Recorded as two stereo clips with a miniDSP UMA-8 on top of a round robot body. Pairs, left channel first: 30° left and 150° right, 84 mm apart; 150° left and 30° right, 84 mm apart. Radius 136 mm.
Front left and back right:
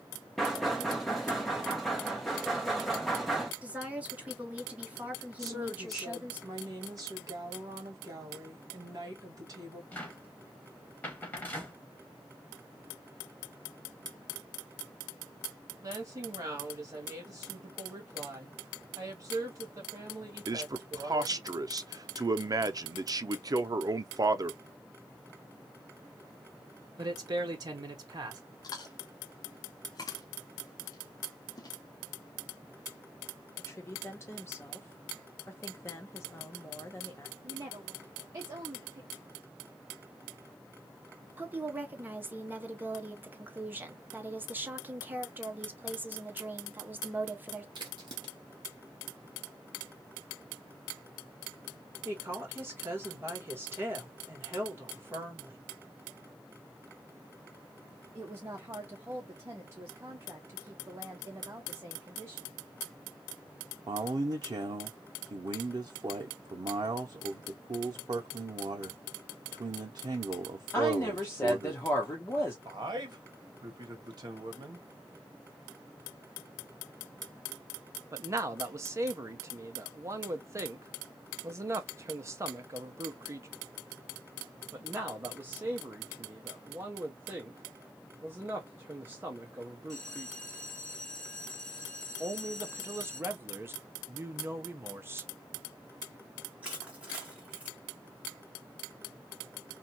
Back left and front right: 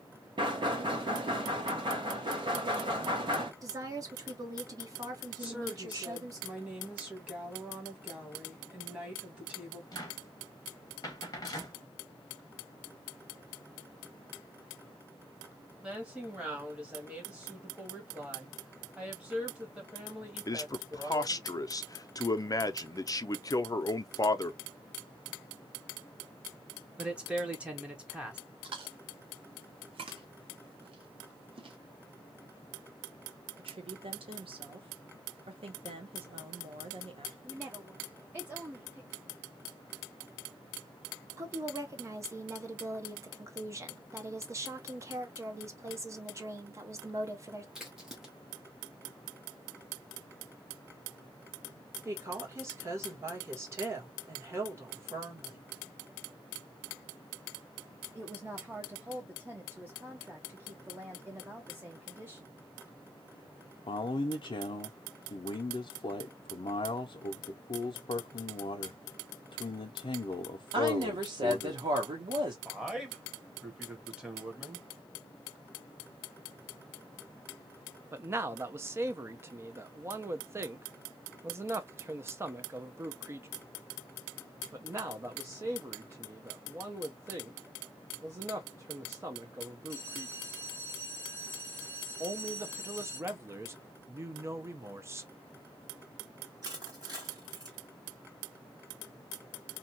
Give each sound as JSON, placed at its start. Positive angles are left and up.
{"t": 0.4, "sound": "knocking", "azimuth_deg": -60, "distance_m": 1.0}
{"t": 3.6, "sound": "a woman speaking", "azimuth_deg": -75, "distance_m": 1.3}
{"t": 5.4, "sound": "a woman speaking", "azimuth_deg": -105, "distance_m": 1.6}
{"t": 9.9, "sound": "a cupboard door", "azimuth_deg": 100, "distance_m": 0.6}
{"t": 15.8, "sound": "a woman speaking", "azimuth_deg": -110, "distance_m": 1.4}
{"t": 20.5, "sound": "a man speaking", "azimuth_deg": 180, "distance_m": 0.6}
{"t": 27.0, "sound": "a man speaking", "azimuth_deg": -110, "distance_m": 0.9}
{"t": 28.6, "sound": "chewing", "azimuth_deg": -15, "distance_m": 0.7}
{"t": 33.6, "sound": "a woman speaking", "azimuth_deg": -30, "distance_m": 1.0}
{"t": 37.4, "sound": "a woman speaking", "azimuth_deg": -100, "distance_m": 0.8}
{"t": 41.4, "sound": "a woman speaking", "azimuth_deg": -85, "distance_m": 0.9}
{"t": 47.8, "sound": "a crack", "azimuth_deg": -115, "distance_m": 0.8}
{"t": 52.0, "sound": "a woman speaking", "azimuth_deg": -90, "distance_m": 1.5}
{"t": 58.1, "sound": "a woman speaking", "azimuth_deg": -95, "distance_m": 0.9}
{"t": 63.9, "sound": "a man speaking", "azimuth_deg": 170, "distance_m": 0.5}
{"t": 70.7, "sound": "a woman speaking", "azimuth_deg": -35, "distance_m": 1.0}
{"t": 72.7, "sound": "a man speaking", "azimuth_deg": -110, "distance_m": 1.1}
{"t": 78.1, "sound": "a man speaking", "azimuth_deg": -95, "distance_m": 0.5}
{"t": 84.7, "sound": "a man speaking", "azimuth_deg": -90, "distance_m": 0.7}
{"t": 89.9, "sound": "a bell", "azimuth_deg": -95, "distance_m": 2.0}
{"t": 92.2, "sound": "a man speaking", "azimuth_deg": -90, "distance_m": 0.6}
{"t": 96.6, "sound": "crushing", "azimuth_deg": -75, "distance_m": 1.5}